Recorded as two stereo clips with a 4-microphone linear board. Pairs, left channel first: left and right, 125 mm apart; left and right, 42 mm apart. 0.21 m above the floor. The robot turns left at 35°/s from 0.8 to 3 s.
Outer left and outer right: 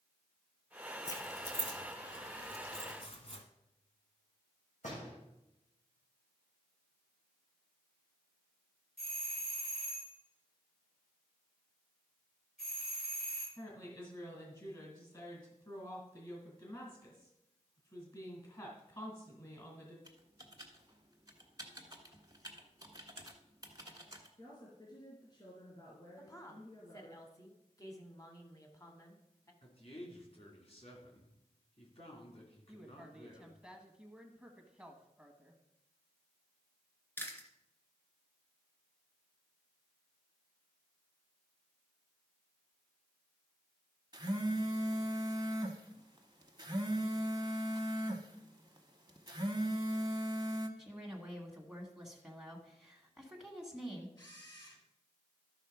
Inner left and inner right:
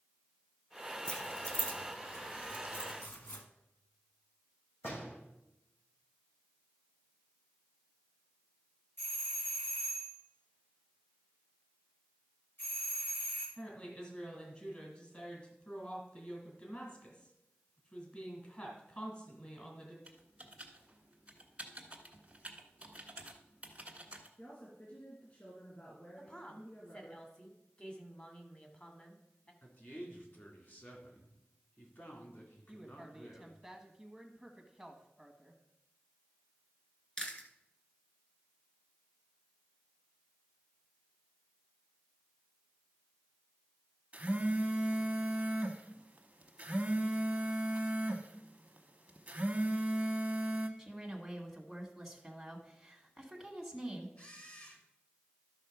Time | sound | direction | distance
1.1 | keys jangling | 25° left (ahead or behind) | 1.3 m
4.8 | a door slam | 75° left (ahead or behind) | 6.5 m
9.0 | a doorbell | 65° left (ahead or behind) | 4 m
13.6 | a woman speaking | 35° left (ahead or behind) | 2.5 m
20.1 | typing on a keyboard | 30° right (ahead or behind) | 1.4 m
24.4 | a woman speaking | 35° left (ahead or behind) | 3 m
26.2 | a woman speaking | 30° left (ahead or behind) | 1.7 m
29.6 | a man speaking | 50° left (ahead or behind) | 3 m
32.7 | a woman speaking | 5° right (ahead or behind) | 1.4 m
37.2 | chewing | 15° left (ahead or behind) | 1.7 m
44.1 | a phone buzzing | 35° right (ahead or behind) | 1.0 m
50.8 | a woman speaking | 5° right (ahead or behind) | 2 m
54.2 | a camera shutter | 35° left (ahead or behind) | 2 m